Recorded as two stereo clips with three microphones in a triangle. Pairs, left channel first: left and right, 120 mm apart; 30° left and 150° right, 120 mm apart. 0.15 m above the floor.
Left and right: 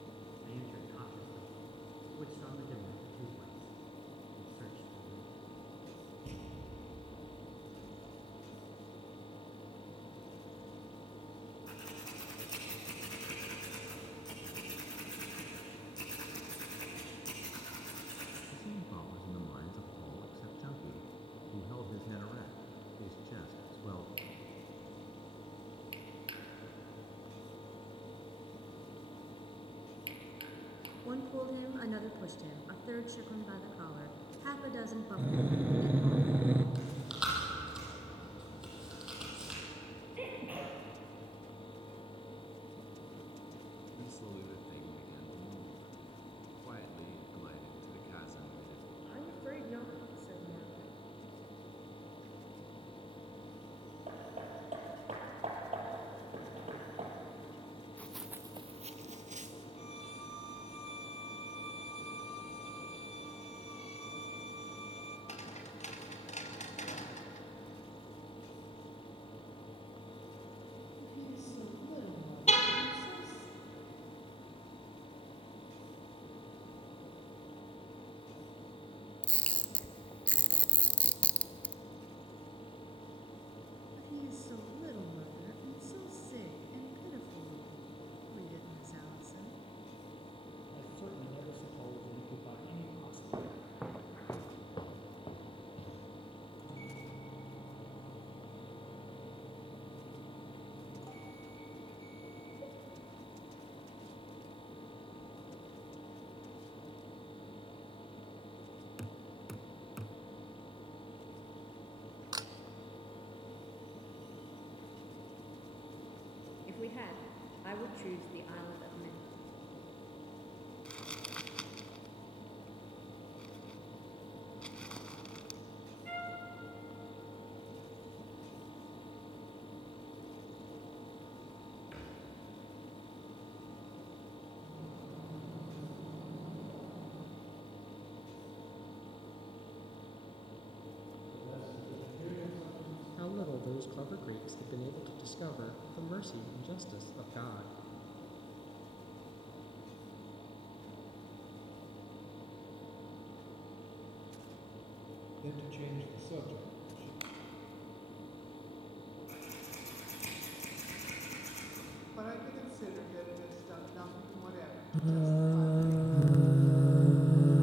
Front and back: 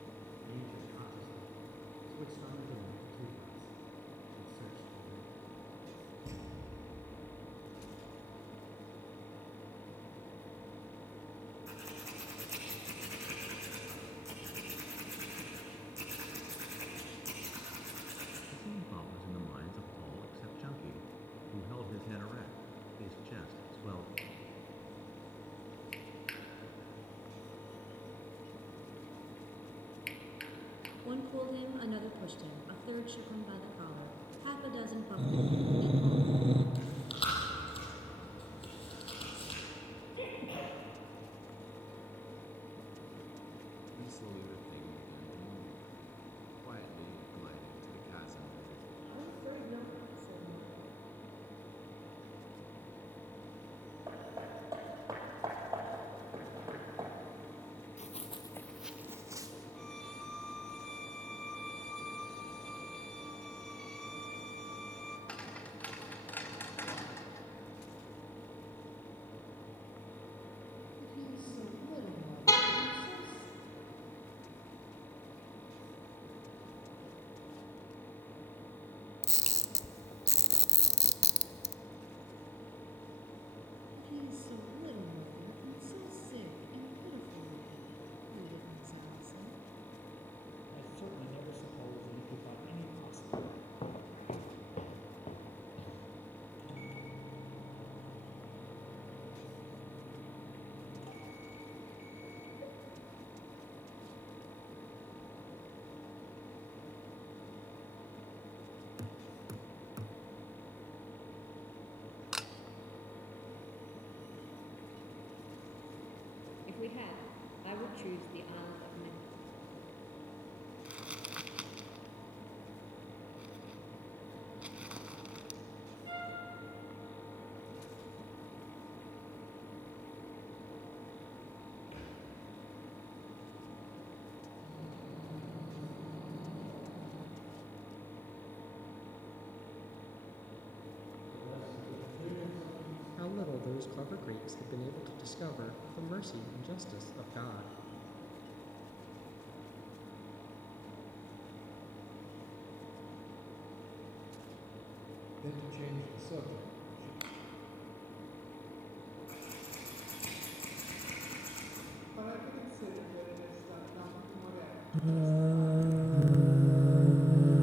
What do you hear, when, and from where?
0.5 s a man speaking: 165° right, 2 m
6.2 s an explosion: 85° right, 1.2 m
11.7 s scissors: 145° left, 7.5 m
18.5 s a man speaking: 105° left, 1.3 m
24.2 s cutlery clinking: 55° right, 1.8 m
31.1 s a woman speaking: 145° right, 1.9 m
35.2 s breathing: 165° right, 1.9 m
36.8 s chewing: 5° right, 6 m
40.2 s a sneeze: 15° right, 3 m
44.0 s a man speaking: 55° left, 1.4 m
49.0 s a woman speaking: straight behind, 3.5 m
54.1 s hammering: 90° right, 4.5 m
58.0 s running footsteps: 15° left, 1.1 m; by 59.6 s 90° right, 2 m
59.8 s a violin: 115° left, 1.6 m
65.3 s footsteps: 110° left, 4 m; by 67.5 s 95° left, 3 m
71.0 s a woman speaking: 75° left, 5 m
72.5 s a car horn: 90° left, 2 m
79.2 s a camera shutter: 10° left, 0.6 m
84.0 s a woman speaking: 150° right, 2.5 m
90.7 s a man speaking: 50° left, 3.5 m
93.3 s footsteps: 30° right, 1.1 m; by 96.1 s 65° left, 2.5 m
96.6 s a microwave: 30° left, 3.5 m
102.6 s a cowbell: 30° left, 3.5 m
109.0 s knocking: straight behind, 0.9 m
112.3 s a camera shutter: 65° right, 0.6 m
116.7 s a woman speaking: 25° left, 2.5 m
120.8 s crumpling: 155° left, 0.8 m
126.0 s a trumpet: 165° left, 4 m
131.9 s a thud: 5° left, 7 m
134.6 s breathing: 20° right, 6.5 m
141.3 s a man speaking: 65° left, 9.5 m
143.2 s a man speaking: 65° left, 1.7 m
155.4 s a man speaking: 85° right, 4 m
157.2 s a clap: 115° right, 2 m
159.3 s scissors: 70° left, 5.5 m
162.1 s a woman speaking: straight behind, 5.5 m
164.9 s singing: 150° left, 0.5 m